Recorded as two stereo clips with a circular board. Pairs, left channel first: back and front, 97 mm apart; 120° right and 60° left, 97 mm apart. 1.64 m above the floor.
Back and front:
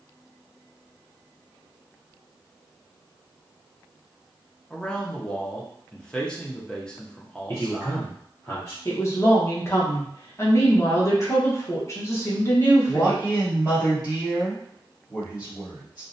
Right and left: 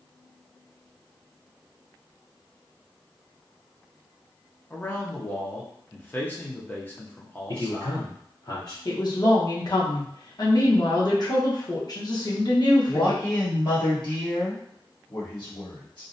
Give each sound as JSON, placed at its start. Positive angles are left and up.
{"t": 4.7, "sound": "a man speaking", "azimuth_deg": -120, "distance_m": 0.6}
{"t": 7.5, "sound": "a man speaking", "azimuth_deg": -130, "distance_m": 0.7}
{"t": 8.8, "sound": "a woman speaking", "azimuth_deg": -135, "distance_m": 0.8}
{"t": 12.9, "sound": "a man speaking", "azimuth_deg": -145, "distance_m": 1.4}